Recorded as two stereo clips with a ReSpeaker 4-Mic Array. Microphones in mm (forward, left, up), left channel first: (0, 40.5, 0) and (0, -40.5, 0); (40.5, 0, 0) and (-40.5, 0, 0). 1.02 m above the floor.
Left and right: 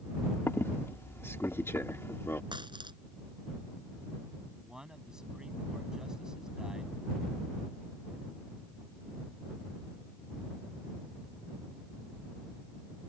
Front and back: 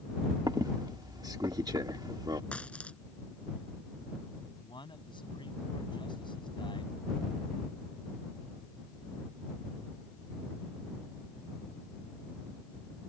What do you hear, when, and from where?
0.5 s a squeak: 150° left
2.5 s a dropped coin: 75° right
4.6 s a man speaking: 10° right